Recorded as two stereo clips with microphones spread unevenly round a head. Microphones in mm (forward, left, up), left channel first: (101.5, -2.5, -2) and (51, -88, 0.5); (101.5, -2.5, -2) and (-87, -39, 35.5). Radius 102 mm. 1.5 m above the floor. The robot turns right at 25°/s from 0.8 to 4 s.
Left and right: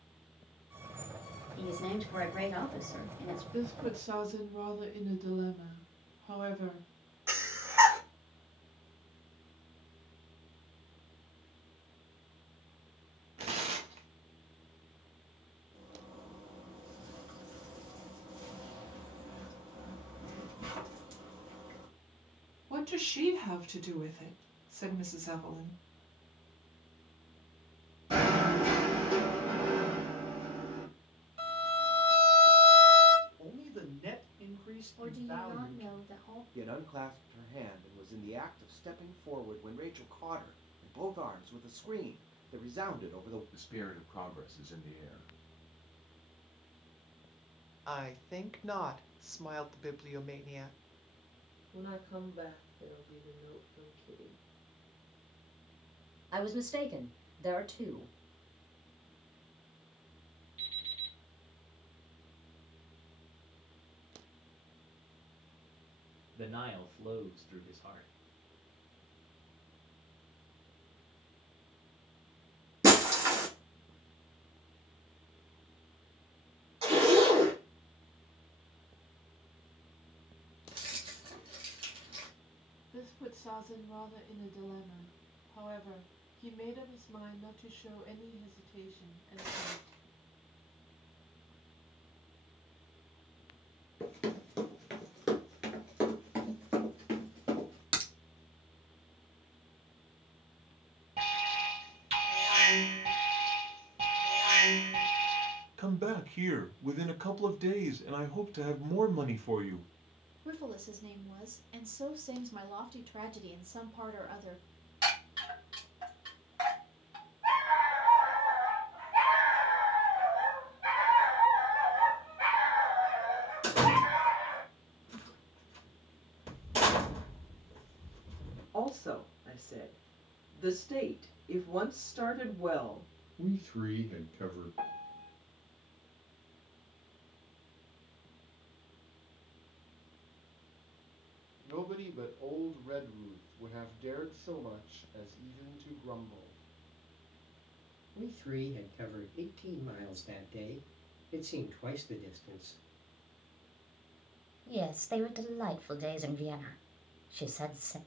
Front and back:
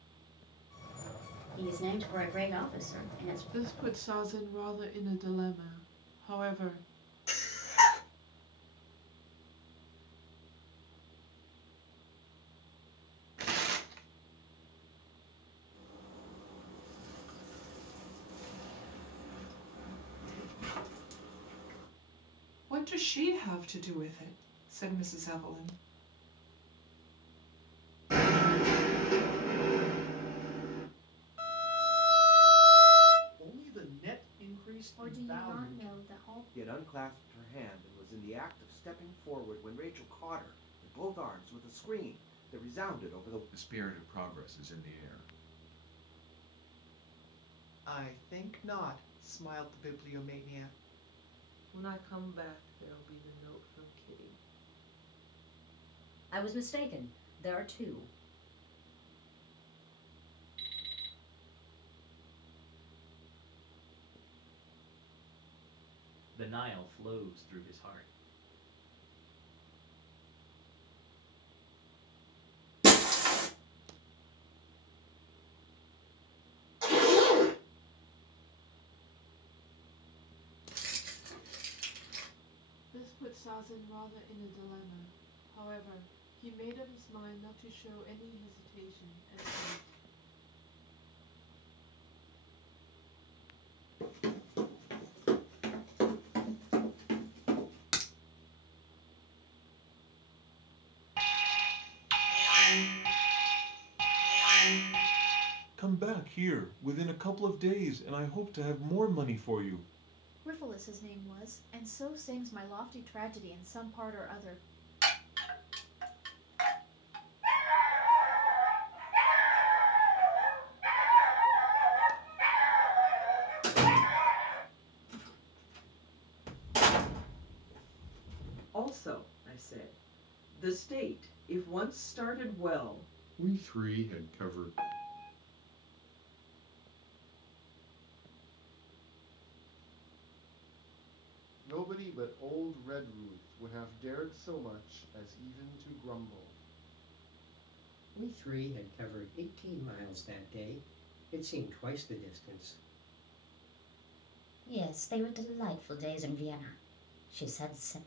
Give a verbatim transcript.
He is named for a great officer, and that's... This puts Sazin rather in a dilemma. However... What does she have to do with it? Said Missus Evelyn. Only the net increase or in do you value. Not know that all... He had unclasped her hand and was in the act of stepping forward when Rachel caught her in both arms with a scream that resounded over the... The spirit of progress is in the air. I think not, smiled the bibliomaniac. When I come back, there'll be the note from Kitty. I was mistaken. There are two. The Nile flows through his heart. This put Sazin rather in a dilemma. However, he made up his mind not to show any hesitation and said, Come back here within a couple of days, and I hope to have more money for you. Riffelus his name was, and so sings my lofty tragedy in some part or other. Also, I said, the state, if once started well... We three had covered... Nobody but old Redruth would have dared so much as even to grumble. We three had covered eighteen miles that day. It seemed twice the distance. Yes, they were delightful days in Vienna. She said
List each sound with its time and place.
1.6 s a woman speaking: 115° left, 1.2 m; by 3.4 s 160° left, 1.2 m
3.5 s a woman speaking: 155° right, 0.7 m; by 6.9 s 140° right, 0.7 m
7.3 s breathing: 50° right, 0.8 m
13.4 s tearing paper: 125° right, 0.5 m
15.7 s a zipper: 150° right, 1.2 m
22.7 s a woman speaking: 150° right, 1.5 m
28.1 s knocking: 100° right, 1.6 m
31.4 s a violin: 90° right, 1.0 m
33.4 s a man speaking: 105° right, 1.8 m
35.0 s a woman speaking: 100° right, 1.6 m
36.5 s a man speaking: 70° right, 0.6 m
43.5 s a man speaking: 140° left, 0.7 m
47.9 s a woman speaking: 35° right, 0.7 m
51.7 s a woman speaking: 175° right, 0.8 m
56.3 s a woman speaking: 70° right, 1.7 m
60.6 s an alarm clock: 130° right, 1.8 m
66.3 s a man speaking: 145° right, 0.6 m
72.8 s breaking glass: 155° right, 0.8 m
76.8 s a zipper: 110° right, 1.6 m
80.7 s keys jangling: 145° right, 0.7 m
82.9 s a woman speaking: 25° right, 0.9 m
89.4 s tearing paper: 70° right, 1.7 m
94.0 s running footsteps: 5° right, 1.6 m; by 97.8 s 175° right, 2.0 m
97.9 s a crack: 80° right, 1.0 m
101.2 s an alarm: 170° right, 1.0 m
105.8 s a man speaking: 110° right, 0.7 m
110.5 s a woman speaking: 95° right, 0.8 m
115.0 s a chime: 175° right, 1.3 m
117.4 s a dog barking: 140° right, 1.2 m
123.6 s a door slam: 120° right, 1.8 m
128.7 s a woman speaking: 70° right, 1.1 m
133.4 s a man speaking: 155° right, 0.8 m
134.8 s a piano: 175° right, 0.6 m
141.7 s a man speaking: 100° right, 1.1 m
148.2 s a man speaking: 110° right, 1.7 m
154.7 s a woman speaking: 45° right, 1.0 m